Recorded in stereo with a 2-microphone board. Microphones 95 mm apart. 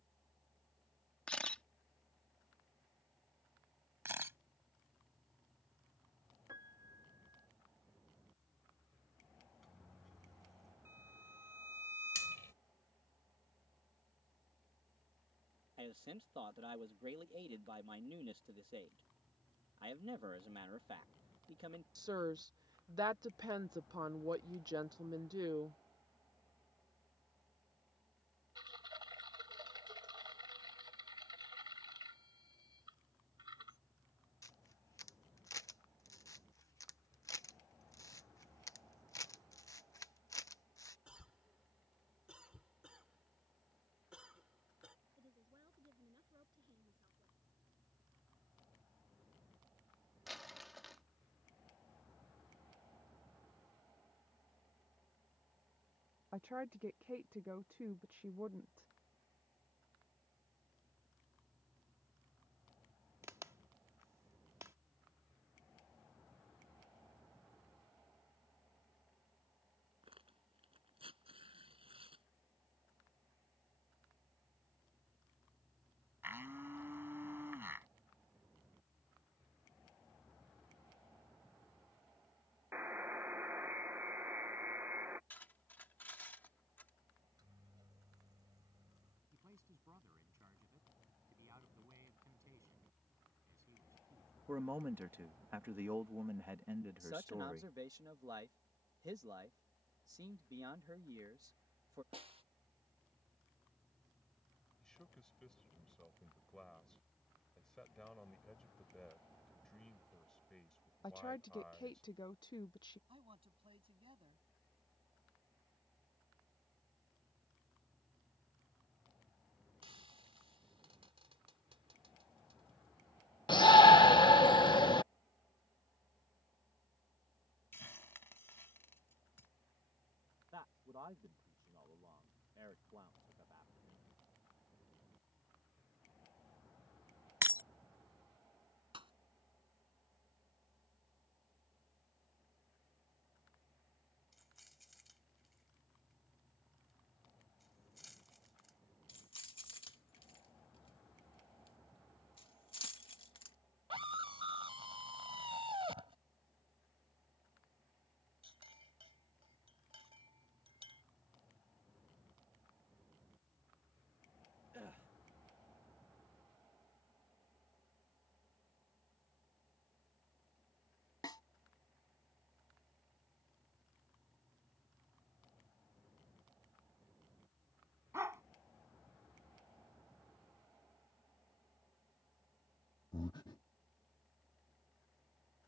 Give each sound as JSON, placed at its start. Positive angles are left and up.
{"t": 1.3, "sound": "a camera shutter", "side_deg": 10}
{"t": 4.0, "sound": "a camera shutter", "side_deg": -25}
{"t": 6.5, "sound": "a piano", "side_deg": -40}
{"t": 9.4, "sound": "a microwave", "side_deg": 0}
{"t": 10.8, "sound": "a violin", "side_deg": -25}
{"t": 12.2, "sound": "frying", "side_deg": 30}
{"t": 15.8, "sound": "a man speaking", "side_deg": -70}
{"t": 21.9, "sound": "a woman speaking", "side_deg": -45}
{"t": 28.6, "sound": "typing on a keyboard", "side_deg": -50}
{"t": 34.4, "sound": "a camera shutter", "side_deg": 35}
{"t": 41.1, "sound": "a cough", "side_deg": -10}
{"t": 45.2, "sound": "a woman speaking", "side_deg": -50}
{"t": 50.3, "sound": "crumpling", "side_deg": 0}
{"t": 56.3, "sound": "a woman speaking", "side_deg": -20}
{"t": 63.2, "sound": "a crack", "side_deg": -30}
{"t": 70.0, "sound": "tearing paper", "side_deg": -75}
{"t": 76.2, "sound": "a blender", "side_deg": -25}
{"t": 82.7, "sound": "a buzzer", "side_deg": -25}
{"t": 85.3, "sound": "cutlery clinking", "side_deg": 20}
{"t": 87.2, "sound": "a microwave", "side_deg": -40}
{"t": 89.3, "sound": "a man speaking", "side_deg": -30}
{"t": 94.5, "sound": "a man speaking", "side_deg": -20}
{"t": 97.0, "sound": "a man speaking", "side_deg": -40}
{"t": 102.1, "sound": "a snare drum", "side_deg": -80}
{"t": 104.8, "sound": "a man speaking", "side_deg": 5}
{"t": 111.0, "sound": "a woman speaking", "side_deg": 50}
{"t": 113.1, "sound": "a man speaking", "side_deg": -70}
{"t": 119.8, "sound": "frying", "side_deg": -75}
{"t": 123.5, "sound": "a shout", "side_deg": 55}
{"t": 127.7, "sound": "a hiss", "side_deg": 25}
{"t": 130.5, "sound": "a man speaking", "side_deg": -50}
{"t": 137.4, "sound": "breaking glass", "side_deg": -25}
{"t": 138.9, "sound": "a pop", "side_deg": -65}
{"t": 144.3, "sound": "keys jangling", "side_deg": 0}
{"t": 149.1, "sound": "keys jangling", "side_deg": 70}
{"t": 153.9, "sound": "a scream", "side_deg": -70}
{"t": 158.4, "sound": "a clink", "side_deg": -75}
{"t": 164.7, "sound": "a gasp", "side_deg": -20}
{"t": 171.2, "sound": "a snare drum", "side_deg": 45}
{"t": 178.1, "sound": "a dog barking", "side_deg": -30}
{"t": 183.1, "sound": "breathing", "side_deg": 50}